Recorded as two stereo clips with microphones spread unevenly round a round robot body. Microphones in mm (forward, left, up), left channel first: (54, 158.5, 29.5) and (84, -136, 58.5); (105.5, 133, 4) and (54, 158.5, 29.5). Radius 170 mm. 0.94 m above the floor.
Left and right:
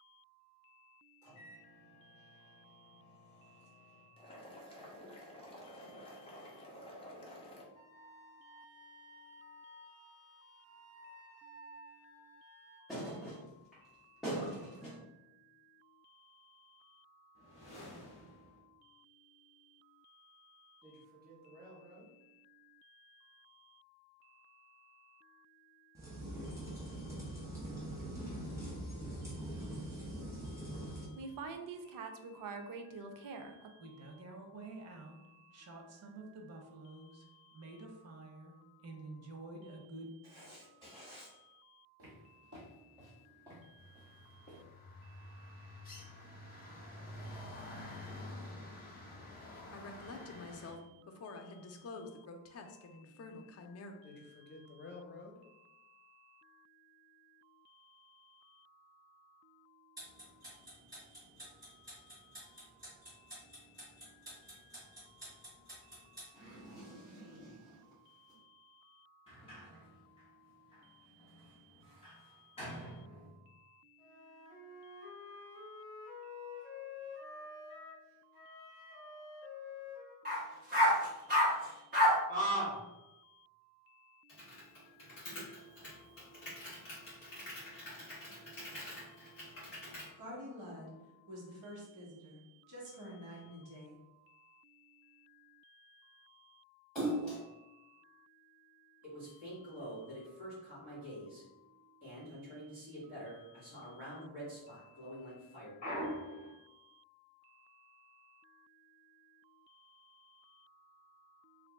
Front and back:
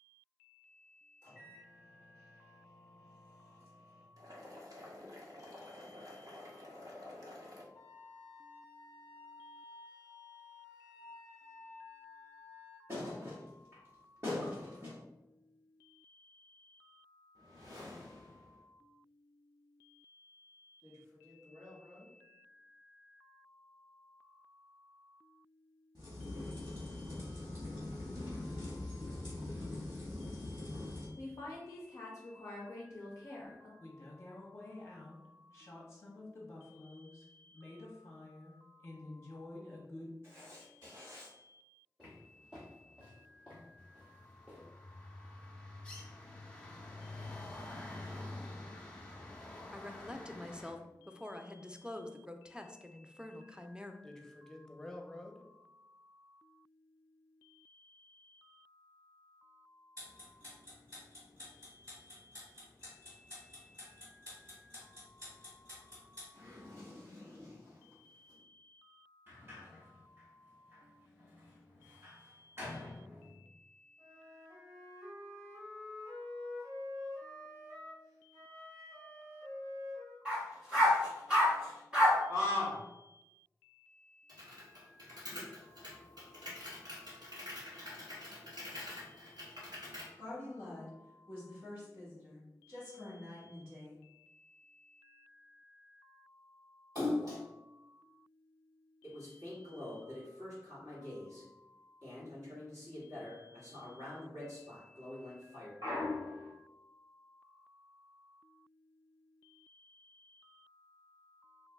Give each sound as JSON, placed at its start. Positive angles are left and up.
{"t": 1.2, "sound": "a microwave", "azimuth_deg": -165, "distance_m": 1.7}
{"t": 4.2, "sound": "boiling", "azimuth_deg": 145, "distance_m": 0.6}
{"t": 7.7, "sound": "a flute", "azimuth_deg": -125, "distance_m": 1.2}
{"t": 12.9, "sound": "a thud", "azimuth_deg": -170, "distance_m": 0.7}
{"t": 17.4, "sound": "a whoosh", "azimuth_deg": 150, "distance_m": 0.7}
{"t": 20.8, "sound": "a man speaking", "azimuth_deg": -150, "distance_m": 1.1}
{"t": 25.9, "sound": "a crack", "azimuth_deg": -170, "distance_m": 0.6}
{"t": 31.2, "sound": "a woman speaking", "azimuth_deg": -55, "distance_m": 0.6}
{"t": 33.8, "sound": "a woman speaking", "azimuth_deg": -40, "distance_m": 0.7}
{"t": 40.2, "sound": "writing", "azimuth_deg": -165, "distance_m": 1.9}
{"t": 42.0, "sound": "footsteps", "azimuth_deg": -130, "distance_m": 1.7}
{"t": 43.8, "sound": "a bird", "azimuth_deg": 85, "distance_m": 0.5}
{"t": 49.7, "sound": "a woman speaking", "azimuth_deg": 60, "distance_m": 0.6}
{"t": 54.0, "sound": "a man speaking", "azimuth_deg": 45, "distance_m": 0.8}
{"t": 60.0, "sound": "ticking", "azimuth_deg": -165, "distance_m": 1.6}
{"t": 66.3, "sound": "a zipper", "azimuth_deg": -165, "distance_m": 1.8}
{"t": 69.3, "sound": "a sliding door", "azimuth_deg": 170, "distance_m": 0.6}
{"t": 74.0, "sound": "a flute", "azimuth_deg": 165, "distance_m": 1.9}
{"t": 80.2, "sound": "a dog barking", "azimuth_deg": -140, "distance_m": 0.6}
{"t": 82.3, "sound": "a scream", "azimuth_deg": -165, "distance_m": 1.2}
{"t": 84.3, "sound": "typing on a keyboard", "azimuth_deg": 150, "distance_m": 1.8}
{"t": 90.2, "sound": "a woman speaking", "azimuth_deg": -115, "distance_m": 1.1}
{"t": 97.0, "sound": "a splash", "azimuth_deg": -175, "distance_m": 1.9}
{"t": 99.0, "sound": "a man speaking", "azimuth_deg": -150, "distance_m": 1.8}
{"t": 105.8, "sound": "a clunk", "azimuth_deg": 165, "distance_m": 1.5}